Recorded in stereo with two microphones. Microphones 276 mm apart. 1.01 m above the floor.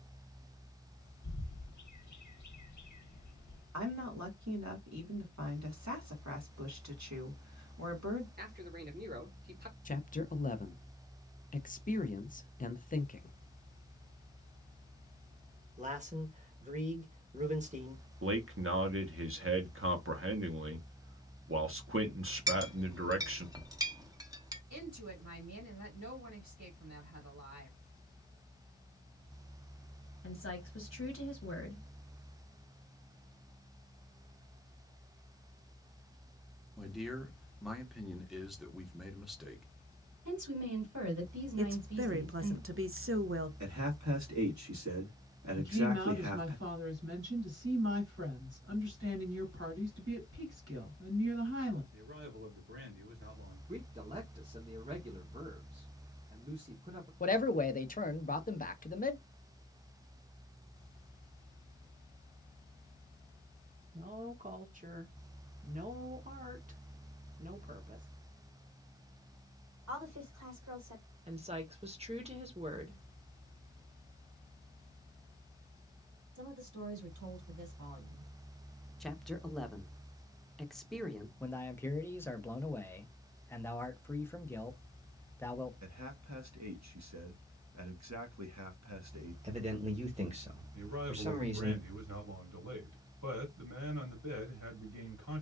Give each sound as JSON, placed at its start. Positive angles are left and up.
{"t": 1.2, "sound": "a bird", "side_deg": 75, "distance_m": 0.8}
{"t": 3.7, "sound": "a woman speaking", "side_deg": -70, "distance_m": 1.5}
{"t": 8.4, "sound": "a man speaking", "side_deg": -35, "distance_m": 1.3}
{"t": 9.8, "sound": "a man speaking", "side_deg": 30, "distance_m": 0.5}
{"t": 15.8, "sound": "a man speaking", "side_deg": -25, "distance_m": 1.0}
{"t": 18.2, "sound": "a man speaking", "side_deg": -45, "distance_m": 0.9}
{"t": 22.5, "sound": "a clink", "side_deg": -15, "distance_m": 0.7}
{"t": 24.7, "sound": "a woman speaking", "side_deg": -65, "distance_m": 2.0}
{"t": 30.2, "sound": "a woman speaking", "side_deg": 45, "distance_m": 1.0}
{"t": 36.8, "sound": "a man speaking", "side_deg": 0, "distance_m": 0.9}
{"t": 40.2, "sound": "a woman speaking", "side_deg": -80, "distance_m": 2.0}
{"t": 41.6, "sound": "a woman speaking", "side_deg": -45, "distance_m": 0.5}
{"t": 43.6, "sound": "a man speaking", "side_deg": -70, "distance_m": 1.6}
{"t": 45.5, "sound": "a woman speaking", "side_deg": -55, "distance_m": 2.5}
{"t": 51.9, "sound": "a man speaking", "side_deg": -45, "distance_m": 1.9}
{"t": 53.7, "sound": "a man speaking", "side_deg": -25, "distance_m": 0.7}
{"t": 57.2, "sound": "a man speaking", "side_deg": 30, "distance_m": 0.6}
{"t": 63.9, "sound": "a woman speaking", "side_deg": -25, "distance_m": 0.7}
{"t": 69.9, "sound": "a woman speaking", "side_deg": -70, "distance_m": 1.8}
{"t": 71.3, "sound": "a woman speaking", "side_deg": -20, "distance_m": 0.9}
{"t": 76.3, "sound": "a woman speaking", "side_deg": -80, "distance_m": 2.0}
{"t": 79.0, "sound": "a man speaking", "side_deg": 0, "distance_m": 0.8}
{"t": 81.4, "sound": "a man speaking", "side_deg": 10, "distance_m": 0.6}
{"t": 85.8, "sound": "a man speaking", "side_deg": -65, "distance_m": 1.0}
{"t": 89.4, "sound": "a man speaking", "side_deg": -25, "distance_m": 1.1}
{"t": 90.7, "sound": "a man speaking", "side_deg": -75, "distance_m": 2.0}